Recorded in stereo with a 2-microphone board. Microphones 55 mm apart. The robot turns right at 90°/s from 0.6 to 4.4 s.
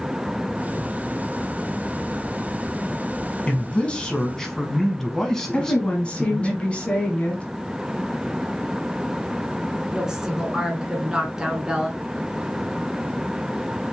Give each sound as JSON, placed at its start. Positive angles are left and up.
{"t": 3.5, "sound": "a man speaking", "side_deg": 20, "distance_m": 1.0}
{"t": 5.5, "sound": "a woman speaking", "side_deg": 20, "distance_m": 1.1}
{"t": 9.9, "sound": "a woman speaking", "side_deg": -15, "distance_m": 1.5}